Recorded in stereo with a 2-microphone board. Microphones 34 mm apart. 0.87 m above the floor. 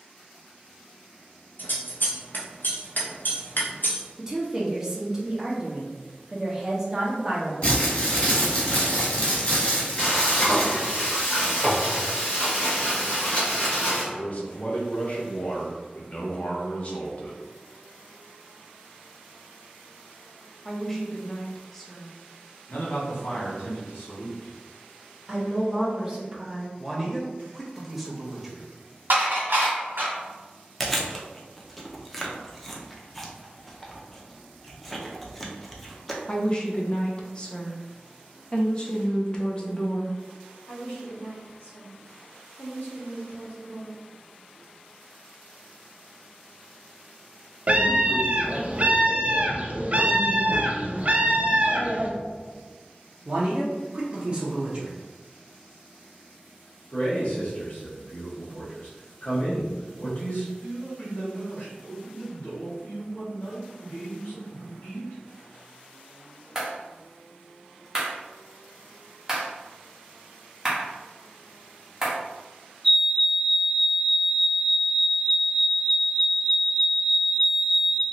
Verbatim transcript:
The two figures seemed to be arguing, with their heads nodding violently. There was a flooding rush of water, but no harm resulted. I wish you good night, sir. None about the fire attempted to salute you. I'm no longer surprised. Juanita, quit looking so belligerent. I wish you good night, sir. And Lucian moved towards the door. I wish you good night, sir. And Lucian moved towards the door. Juanita, quit looking so belligerent. For any sisters of beautiful portraits, come in. What do you say? Do you remember I opened the door for you one night and gave you something to eat?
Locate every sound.
1.6 s scissors: 70° left (ahead or behind), 0.7 m
4.2 s a woman speaking: 15° right (ahead or behind), 0.8 m
7.6 s crumpling: 35° left (ahead or behind), 1.2 m
10.0 s frying: 40° left (ahead or behind), 1.3 m
14.1 s a man speaking: 40° left (ahead or behind), 0.7 m
20.6 s a woman speaking: 5° left (ahead or behind), 0.6 m
22.7 s a man speaking: 70° left (ahead or behind), 1.5 m
25.3 s a woman speaking: 20° right (ahead or behind), 1.2 m
26.8 s a man speaking: 5° right (ahead or behind), 0.9 m
29.1 s dishes clattering: 85° right, 1.2 m
30.8 s chewing: 5° left (ahead or behind), 0.5 m
36.3 s a woman speaking: 30° left (ahead or behind), 0.6 m
40.7 s a woman speaking: 50° left (ahead or behind), 1.6 m
47.7 s a scream: 45° right (ahead or behind), 0.5 m
53.2 s a man speaking: 30° right (ahead or behind), 0.6 m
56.9 s a man speaking: 50° left (ahead or behind), 1.3 m
60.6 s a man speaking: 60° left (ahead or behind), 1.7 m
66.5 s a clap: 15° right (ahead or behind), 1.0 m
72.8 s a fire alarm: centre (ahead or behind), 1.4 m